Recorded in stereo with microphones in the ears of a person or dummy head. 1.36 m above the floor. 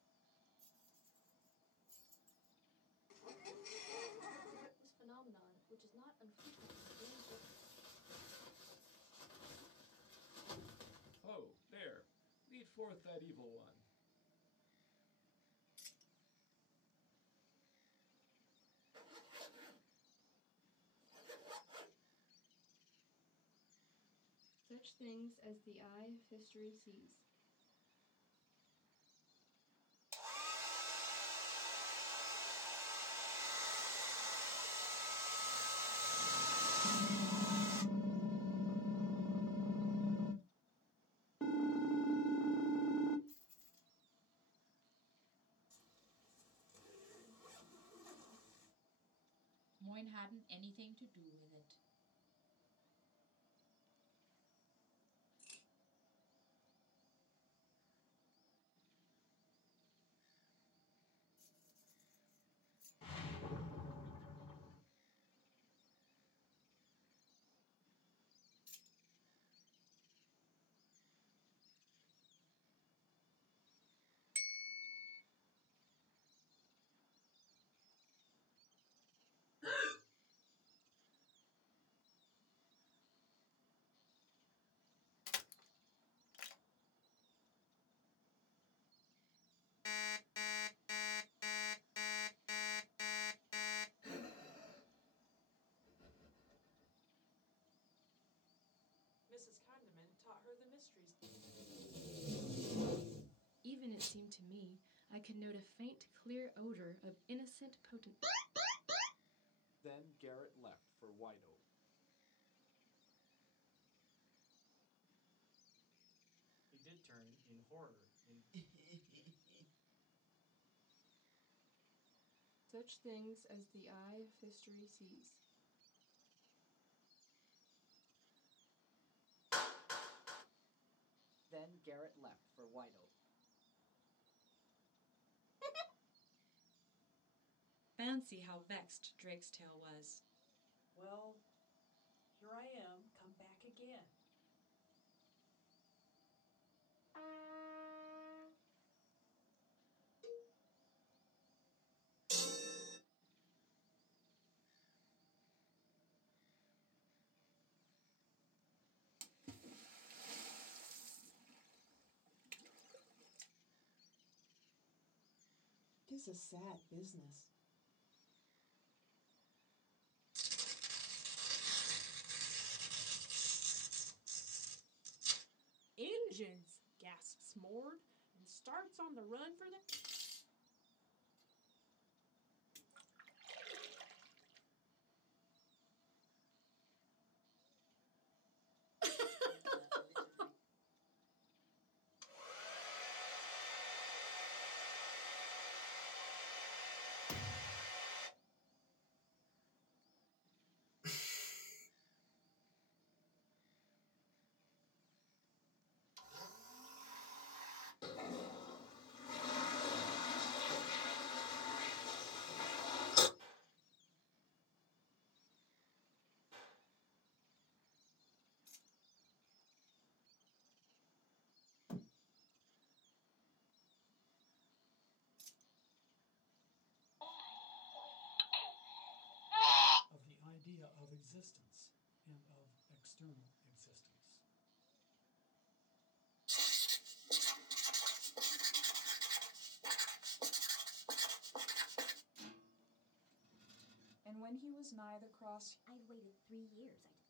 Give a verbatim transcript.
This phenomenon, which is not unfrequent in the game. Oh, there. Lead forth that evil one. Such things as the eye of history sees. Moyne hadn't anything to do with it. Missus Condiment taught her the mysteries. Even it seemed to me, I could note a faint, clear odor of innocent potent. Then Garrett left for White Oak. He did turn in horror. In Such things as the eye of history sees. Then Garrett left for White Oak. Fancy how vexed Drakestail was. Well, here I am, come back again. It is a sad business. Engines, gasps Mord, and starts on the run for the... Idea of existence and of external existence. And when he was nigh the cross, I'd waited three years. I'd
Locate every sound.
0.6 s keys jangling: 40° right (ahead or behind), 0.6 m; by 2.5 s 20° right (ahead or behind), 1.8 m
3.1 s a squeak: 50° left (ahead or behind), 0.8 m
4.8 s a woman speaking: 10° right (ahead or behind), 1.6 m
6.4 s crumpling: 20° left (ahead or behind), 1.1 m
11.2 s a man speaking: 50° left (ahead or behind), 0.7 m
15.8 s a dropped coin: 10° left (ahead or behind), 2 m
18.9 s a zipper: 25° right (ahead or behind), 0.9 m
24.7 s a woman speaking: 25° left (ahead or behind), 2 m
30.1 s a hair dryer: 15° right (ahead or behind), 0.5 m
36.8 s typing on a keyboard: centre (ahead or behind), 1.1 m
43.3 s keys jangling: 10° right (ahead or behind), 2.5 m
45.7 s a zipper: 10° right (ahead or behind), 1.9 m
49.8 s a woman speaking: 35° right (ahead or behind), 0.7 m
55.4 s a crack: 10° right (ahead or behind), 2.5 m
61.4 s keys jangling: centre (ahead or behind), 1.2 m
63.0 s a whoosh: 25° left (ahead or behind), 1.5 m
68.7 s a dropped coin: 10° right (ahead or behind), 1.9 m
74.3 s a bell: 15° right (ahead or behind), 1.3 m
79.6 s breathing: 5° right (ahead or behind), 1.4 m
85.3 s crushing: 45° left (ahead or behind), 0.7 m
89.8 s an alarm clock: 20° left (ahead or behind), 0.9 m
94.0 s breathing: 25° left (ahead or behind), 1.9 m
99.3 s a woman speaking: 5° left (ahead or behind), 2 m
101.2 s tape being pulled: 30° right (ahead or behind), 1.2 m
103.6 s a woman speaking: 45° right (ahead or behind), 0.5 m
108.2 s an alarm: 30° right (ahead or behind), 1.3 m
109.8 s a man speaking: 30° left (ahead or behind), 0.6 m
116.7 s a man speaking: 15° right (ahead or behind), 2 m
118.5 s laughter: 65° right (ahead or behind), 1.2 m
122.7 s a woman speaking: 15° right (ahead or behind), 0.8 m
129.5 s a clap: centre (ahead or behind), 2 m
131.5 s a man speaking: 20° right (ahead or behind), 0.7 m
135.6 s a giggle: centre (ahead or behind), 0.9 m
138.0 s a woman speaking: 45° right (ahead or behind), 0.8 m
140.9 s a woman speaking: 10° left (ahead or behind), 2 m
147.1 s a trumpet: 25° left (ahead or behind), 1.5 m
150.2 s a cowbell: 5° left (ahead or behind), 1.9 m
152.3 s a chime: 40° right (ahead or behind), 1.1 m
159.2 s a splash: 45° right (ahead or behind), 0.5 m
166.1 s a woman speaking: 30° left (ahead or behind), 1.9 m
170.3 s tearing paper: 65° right (ahead or behind), 1.1 m
176.0 s a woman speaking: 45° right (ahead or behind), 0.5 m
179.9 s cutlery clinking: 20° right (ahead or behind), 1.5 m
182.9 s a splash: 60° right (ahead or behind), 0.5 m
189.0 s a giggle: 85° right, 0.8 m
192.2 s a hair dryer: 20° left (ahead or behind), 2 m
197.3 s a thud: 10° left (ahead or behind), 1.4 m
201.0 s breathing: 15° right (ahead or behind), 1.6 m
206.2 s a blender: 45° right (ahead or behind), 1.0 m
208.0 s a toilet flushing: 25° left (ahead or behind), 0.6 m
213.4 s a gunshot: 35° right (ahead or behind), 1.1 m
218.7 s a dropped coin: 10° right (ahead or behind), 1.4 m
221.9 s a thud: 5° left (ahead or behind), 2 m
225.4 s a dropped coin: 50° right (ahead or behind), 1.2 m
227.2 s a baby crying: 20° left (ahead or behind), 0.7 m
230.1 s a man speaking: 25° left (ahead or behind), 1.3 m
236.5 s writing: 20° right (ahead or behind), 0.5 m
242.3 s a rattle: 45° right (ahead or behind), 0.8 m
244.2 s a woman speaking: 15° right (ahead or behind), 1.1 m
245.9 s a woman speaking: 20° left (ahead or behind), 2 m